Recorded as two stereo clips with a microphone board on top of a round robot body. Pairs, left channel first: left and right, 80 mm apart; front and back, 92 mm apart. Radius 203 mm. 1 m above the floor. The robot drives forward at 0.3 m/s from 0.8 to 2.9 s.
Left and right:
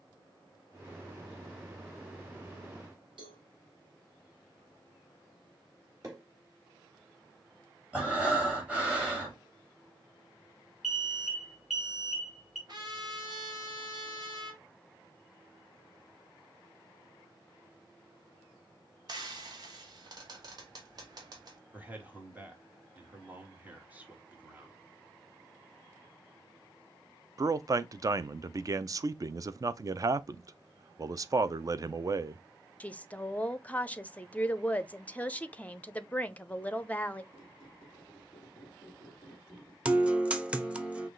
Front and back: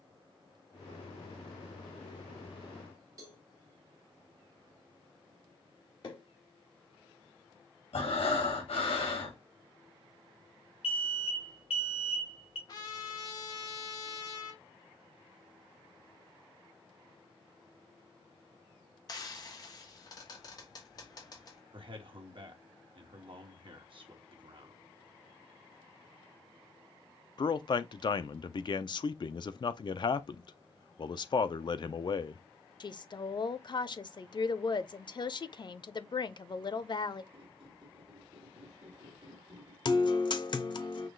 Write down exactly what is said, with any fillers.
Her head hung back, and her long hair swept the ground. Burl thanked Diamond and began sweeping as if nothing had happened, while his father led him away. She stole cautiously through the woods until she came to the brink of a little valley.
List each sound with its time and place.
3.2 s a cowbell: 120° right, 1.2 m
6.0 s a pop: 40° right, 2 m
7.9 s breathing: 15° right, 2 m
10.8 s an alarm: 10° right, 3 m
12.7 s a trumpet: 50° right, 1.6 m
19.1 s frying: 50° right, 1.2 m
21.7 s a man speaking: 160° right, 1.6 m
27.4 s a man speaking: 40° right, 0.5 m
32.8 s a woman speaking: 20° left, 0.7 m
37.3 s a squeak: 145° right, 1.9 m
39.9 s a guitar: 15° right, 1.0 m